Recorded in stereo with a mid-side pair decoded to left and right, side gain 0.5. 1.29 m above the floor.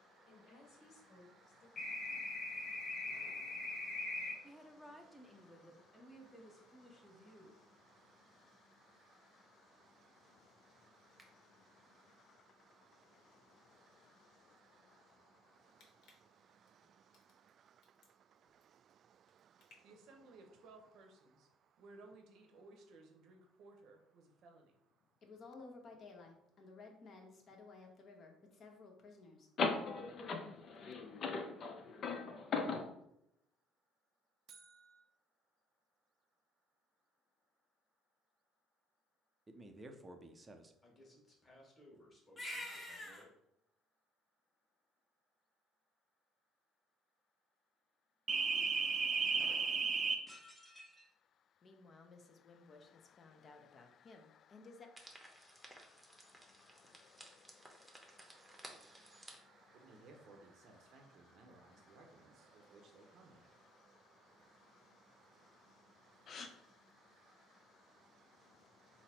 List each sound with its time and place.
0.3 s a woman speaking: 40° left, 1.6 m
1.8 s an alarm: 50° left, 1.1 m
4.4 s a woman speaking: 10° left, 0.8 m
5.9 s a woman speaking: 20° left, 1.8 m
11.2 s a finger snap: 20° right, 0.9 m
15.8 s crushing: 70° left, 1.1 m
19.8 s a woman speaking: 65° right, 0.8 m
25.2 s a woman speaking: 45° left, 1.1 m
29.6 s a door slam: 50° left, 0.6 m
34.5 s a buzzer: 55° right, 0.5 m
39.5 s a man speaking: 25° right, 0.5 m
40.8 s a man speaking: 25° left, 1.7 m
42.4 s a baby crying: 10° left, 1.8 m
48.3 s an alarm: 35° right, 0.6 m
50.3 s dishes clattering: 5° left, 1.3 m
51.6 s a woman speaking: 40° left, 0.7 m
55.0 s frying: 10° right, 0.8 m
59.7 s a man speaking: 60° right, 0.7 m
66.3 s a gasp: 50° left, 0.5 m